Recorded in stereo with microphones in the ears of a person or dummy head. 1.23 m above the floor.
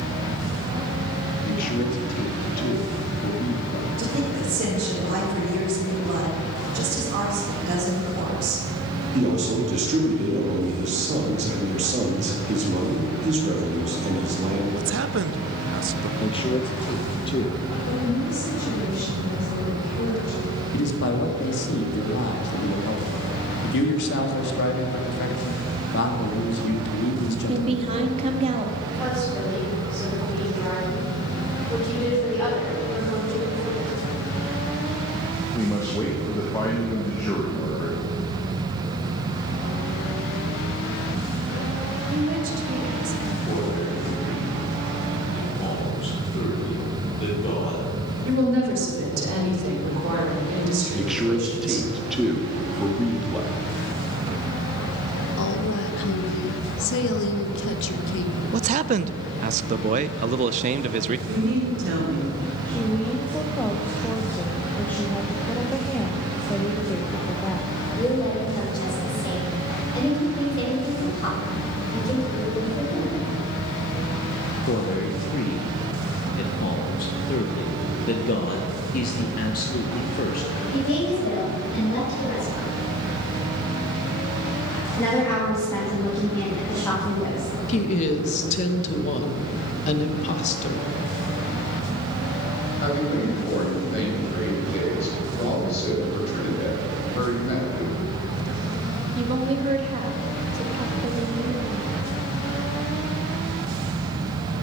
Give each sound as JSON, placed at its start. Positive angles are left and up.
{"t": 1.4, "sound": "a man speaking", "side_deg": 55, "distance_m": 2.0}
{"t": 4.0, "sound": "a woman speaking", "side_deg": -45, "distance_m": 4.0}
{"t": 9.1, "sound": "a man speaking", "side_deg": -35, "distance_m": 2.5}
{"t": 14.7, "sound": "a man speaking", "side_deg": -55, "distance_m": 0.8}
{"t": 16.2, "sound": "a man speaking", "side_deg": 20, "distance_m": 1.1}
{"t": 17.8, "sound": "a woman speaking", "side_deg": 45, "distance_m": 4.5}
{"t": 20.7, "sound": "a man speaking", "side_deg": 65, "distance_m": 2.5}
{"t": 27.5, "sound": "a woman speaking", "side_deg": -35, "distance_m": 1.6}
{"t": 28.8, "sound": "a woman speaking", "side_deg": 0, "distance_m": 4.0}
{"t": 35.5, "sound": "a man speaking", "side_deg": 15, "distance_m": 1.5}
{"t": 42.1, "sound": "a woman speaking", "side_deg": -45, "distance_m": 2.0}
{"t": 43.4, "sound": "a man speaking", "side_deg": 30, "distance_m": 4.0}
{"t": 48.2, "sound": "a woman speaking", "side_deg": -70, "distance_m": 5.0}
{"t": 50.9, "sound": "a man speaking", "side_deg": 0, "distance_m": 1.9}
{"t": 55.4, "sound": "a woman speaking", "side_deg": 70, "distance_m": 1.4}
{"t": 58.5, "sound": "a man speaking", "side_deg": -35, "distance_m": 0.6}
{"t": 61.3, "sound": "a woman speaking", "side_deg": -65, "distance_m": 2.5}
{"t": 62.6, "sound": "a woman speaking", "side_deg": 10, "distance_m": 1.0}
{"t": 68.0, "sound": "a woman speaking", "side_deg": 30, "distance_m": 4.5}
{"t": 74.6, "sound": "a man speaking", "side_deg": 50, "distance_m": 1.2}
{"t": 80.7, "sound": "a woman speaking", "side_deg": 65, "distance_m": 5.0}
{"t": 85.0, "sound": "a woman speaking", "side_deg": 15, "distance_m": 2.5}
{"t": 87.7, "sound": "a woman speaking", "side_deg": 45, "distance_m": 1.5}
{"t": 92.8, "sound": "a man speaking", "side_deg": 40, "distance_m": 5.5}
{"t": 99.2, "sound": "a woman speaking", "side_deg": -35, "distance_m": 1.5}